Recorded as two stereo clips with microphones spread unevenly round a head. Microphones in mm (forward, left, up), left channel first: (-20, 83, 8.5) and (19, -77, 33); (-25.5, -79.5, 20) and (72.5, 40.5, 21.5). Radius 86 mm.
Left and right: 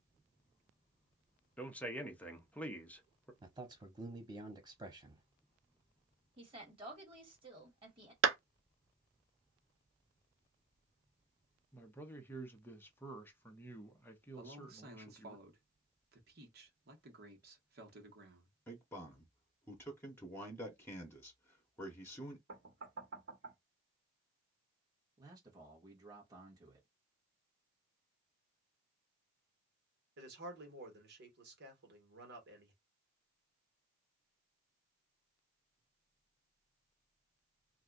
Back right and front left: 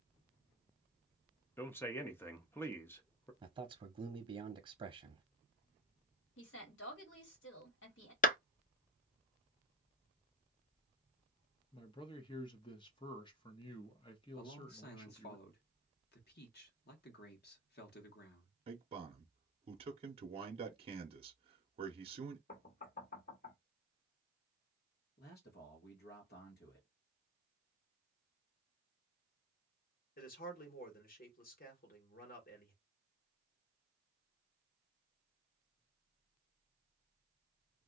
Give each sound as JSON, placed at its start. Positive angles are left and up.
{"t": 1.6, "sound": "a man speaking", "azimuth_deg": 165, "distance_m": 0.7}
{"t": 3.4, "sound": "a man speaking", "azimuth_deg": -5, "distance_m": 0.8}
{"t": 6.4, "sound": "a woman speaking", "azimuth_deg": -140, "distance_m": 1.8}
{"t": 8.2, "sound": "a clap", "azimuth_deg": -90, "distance_m": 0.6}
{"t": 11.7, "sound": "a man speaking", "azimuth_deg": 175, "distance_m": 0.7}
{"t": 14.4, "sound": "a man speaking", "azimuth_deg": -110, "distance_m": 1.2}
{"t": 18.7, "sound": "a man speaking", "azimuth_deg": 50, "distance_m": 0.8}
{"t": 22.5, "sound": "knocking", "azimuth_deg": -95, "distance_m": 1.1}
{"t": 25.2, "sound": "a man speaking", "azimuth_deg": -145, "distance_m": 1.3}
{"t": 30.2, "sound": "a man speaking", "azimuth_deg": -105, "distance_m": 1.4}